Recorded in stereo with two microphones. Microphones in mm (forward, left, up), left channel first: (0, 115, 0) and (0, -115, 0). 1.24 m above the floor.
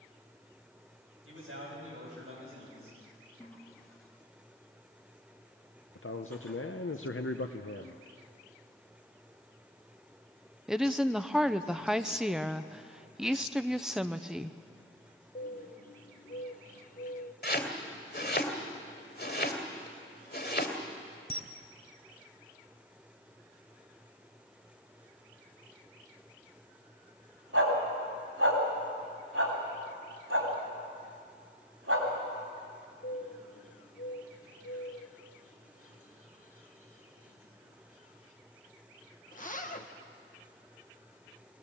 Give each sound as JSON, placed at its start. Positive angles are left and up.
{"t": 1.2, "sound": "a man speaking", "side_deg": -75, "distance_m": 8.0}
{"t": 3.4, "sound": "a toilet flushing", "side_deg": 5, "distance_m": 2.5}
{"t": 6.0, "sound": "a man speaking", "side_deg": 70, "distance_m": 0.8}
{"t": 10.7, "sound": "a woman speaking", "side_deg": -5, "distance_m": 0.6}
{"t": 15.3, "sound": "a bird", "side_deg": 40, "distance_m": 0.8}
{"t": 17.4, "sound": "chopping", "side_deg": 50, "distance_m": 2.5}
{"t": 21.3, "sound": "a camera shutter", "side_deg": -30, "distance_m": 1.1}
{"t": 27.5, "sound": "a dog barking", "side_deg": -80, "distance_m": 3.5}
{"t": 33.0, "sound": "a bird", "side_deg": 80, "distance_m": 1.9}
{"t": 39.3, "sound": "a zipper", "side_deg": 35, "distance_m": 1.1}